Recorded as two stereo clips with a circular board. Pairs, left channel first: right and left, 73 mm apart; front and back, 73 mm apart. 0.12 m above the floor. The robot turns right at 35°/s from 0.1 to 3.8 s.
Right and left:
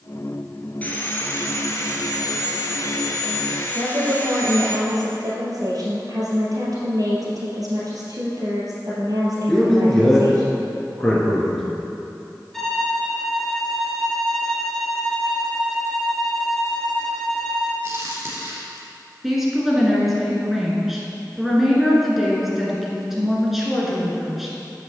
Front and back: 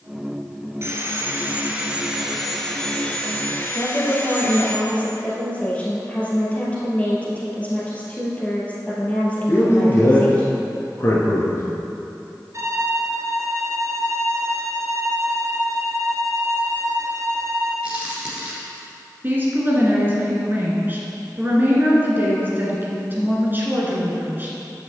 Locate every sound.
0.8 s sawing: 150° right, 1.0 m; by 4.8 s 45° right, 1.0 m
3.8 s a woman speaking: 65° left, 2.5 m; by 10.5 s 70° left, 2.5 m
9.5 s a man speaking: 10° right, 1.6 m
12.5 s a violin: 175° right, 1.1 m
17.8 s a crack: 115° left, 2 m
19.2 s a woman speaking: 175° left, 1.8 m